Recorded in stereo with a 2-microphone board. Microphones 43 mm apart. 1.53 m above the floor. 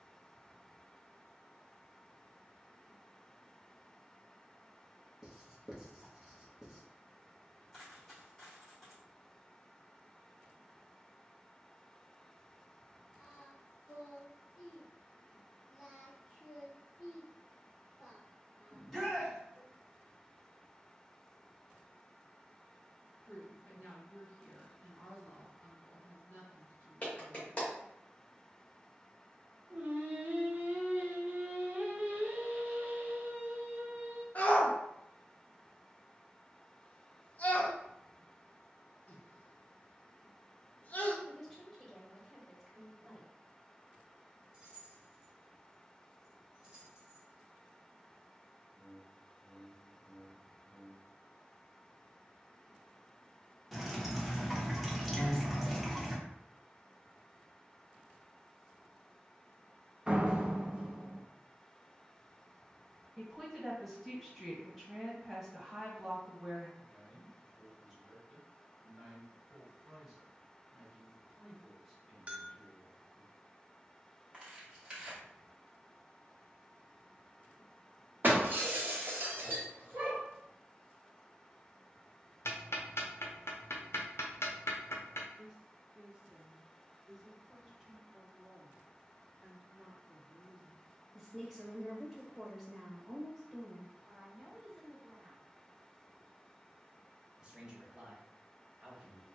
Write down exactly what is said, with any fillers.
But now you're here, and our law, uncle, has nothing to do with you. It was changing again. Why can't it? It's green light. He pointed at the steep street which ran past the high block of warehouses. Again, author's directive, named Paul Fraser, making three books in imperial fiction. This, they say, is a question of law and not of reason. The snakes are in their winter quarters now, almost done. But I know he's in the ground. The stranger replied, how can we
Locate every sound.
5.2 s writing: 10° right (ahead or behind), 0.8 m
7.7 s a dropped coin: 10° left (ahead or behind), 1.9 m
13.2 s singing: 5° left (ahead or behind), 1.6 m
18.7 s a shout: centre (ahead or behind), 1.1 m
23.2 s a woman speaking: 40° left (ahead or behind), 1.7 m
27.0 s a clap: 30° left (ahead or behind), 1.6 m
29.7 s singing: 40° right (ahead or behind), 0.8 m
34.4 s a shout: 35° left (ahead or behind), 0.8 m
41.3 s a woman speaking: centre (ahead or behind), 1.1 m
44.5 s keys jangling: 20° right (ahead or behind), 1.1 m
48.7 s a whoosh: 15° right (ahead or behind), 0.9 m
53.7 s dripping: centre (ahead or behind), 0.7 m
55.2 s a piano: 25° left (ahead or behind), 0.6 m
60.1 s a door slam: 20° right (ahead or behind), 0.6 m
63.2 s a woman speaking: centre (ahead or behind), 1.4 m
66.8 s a man speaking: centre (ahead or behind), 1.2 m
72.3 s a bell: 30° right (ahead or behind), 0.6 m
74.3 s tearing paper: 25° right (ahead or behind), 1.3 m
78.2 s breaking glass: 50° right (ahead or behind), 1.3 m
82.5 s ticking: 80° left, 0.5 m
85.4 s a woman speaking: 15° right (ahead or behind), 0.9 m
91.1 s a woman speaking: 5° right (ahead or behind), 1.2 m
94.1 s a woman speaking: 10° right (ahead or behind), 0.9 m
97.4 s a man speaking: 15° right (ahead or behind), 1.4 m